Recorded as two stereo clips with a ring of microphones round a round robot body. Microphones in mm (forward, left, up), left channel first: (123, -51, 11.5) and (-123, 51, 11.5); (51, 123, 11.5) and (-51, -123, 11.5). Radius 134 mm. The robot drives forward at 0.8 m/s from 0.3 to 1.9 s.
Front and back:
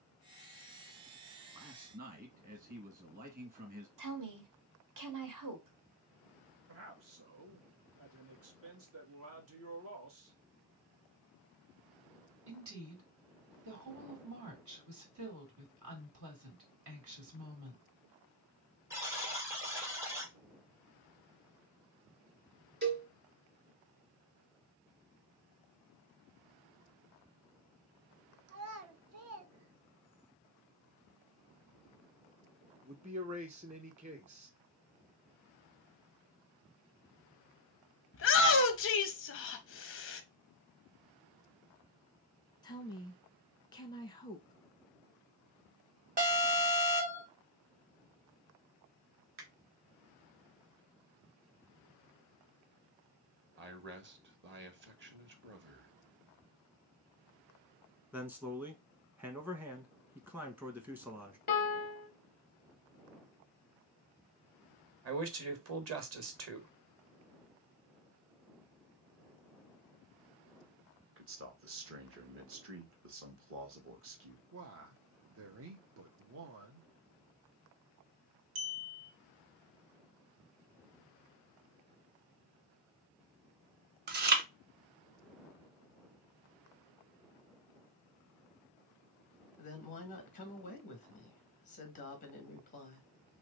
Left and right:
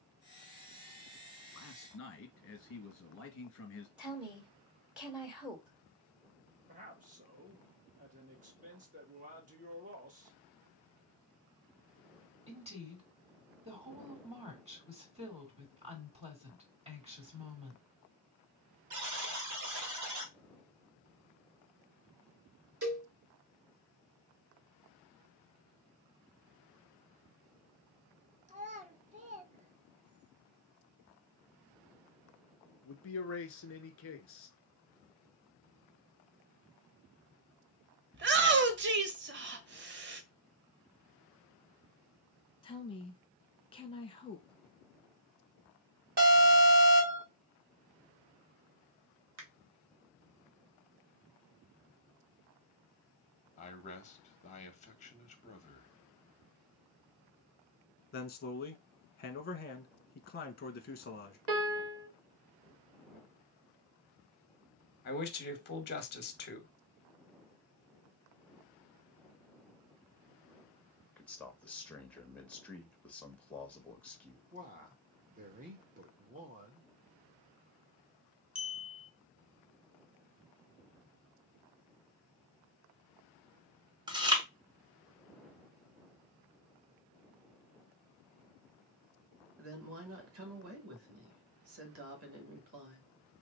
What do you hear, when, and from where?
1.5 s a man speaking: 90° left, 1.5 m; by 3.9 s 105° left, 1.5 m
4.0 s a woman speaking: 160° left, 1.6 m
6.7 s a man speaking: 170° right, 1.4 m
12.5 s a woman speaking: straight behind, 2.5 m
18.9 s a buzzer: 120° right, 1.6 m
22.8 s a cowbell: 150° right, 2.5 m
28.5 s a child speaking: 175° right, 1.0 m
32.8 s a man speaking: 95° left, 1.2 m
38.1 s a shout: 65° right, 0.9 m
42.6 s a woman speaking: 30° left, 0.8 m
46.2 s an alarm: 155° right, 1.5 m
49.4 s a finger snap: 145° right, 1.1 m
53.6 s a man speaking: 125° left, 1.1 m
58.1 s a man speaking: 80° left, 0.9 m
61.5 s a piano: 75° right, 1.3 m
65.0 s a man speaking: 120° left, 1.2 m
71.2 s a man speaking: 150° left, 1.1 m
74.5 s a man speaking: 170° right, 0.8 m
78.5 s a clink: 160° left, 1.6 m
84.1 s chewing: 175° right, 0.9 m
89.6 s a woman speaking: 80° right, 1.7 m